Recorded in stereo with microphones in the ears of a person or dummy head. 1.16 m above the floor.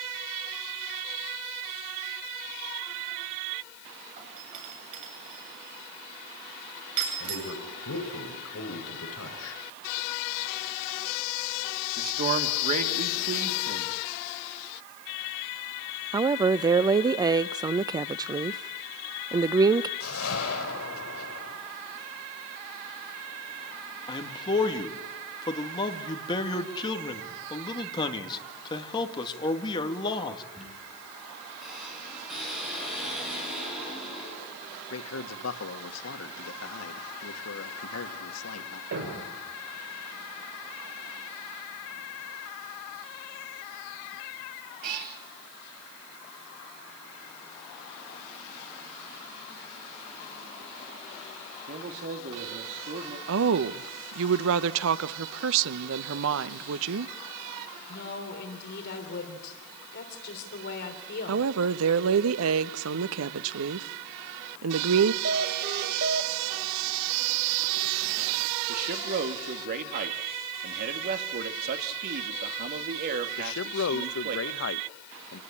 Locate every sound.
4.2 s a doorbell: 40° right (ahead or behind), 9.5 m
7.2 s a man speaking: 85° left, 7 m
12.0 s a man speaking: 45° right (ahead or behind), 1.8 m
16.1 s a woman speaking: 15° right (ahead or behind), 0.5 m
20.0 s a whoosh: 85° left, 5.5 m
24.1 s a man speaking: 25° left (ahead or behind), 2 m
30.6 s a squeak: centre (ahead or behind), 9.5 m
34.9 s a man speaking: 75° left (ahead or behind), 1.7 m
38.9 s a thud: 60° right (ahead or behind), 5.5 m
44.8 s a cat meowing: 50° right (ahead or behind), 3 m
51.7 s a man speaking: 40° right (ahead or behind), 2.5 m
53.3 s a woman speaking: 70° right (ahead or behind), 0.8 m
57.9 s a woman speaking: 60° left (ahead or behind), 3.5 m
61.3 s a woman speaking: 80° right, 1.1 m
65.2 s a doorbell: 55° right (ahead or behind), 1.6 m
68.7 s a man speaking: 50° right (ahead or behind), 2 m
73.4 s a man speaking: 75° left (ahead or behind), 0.8 m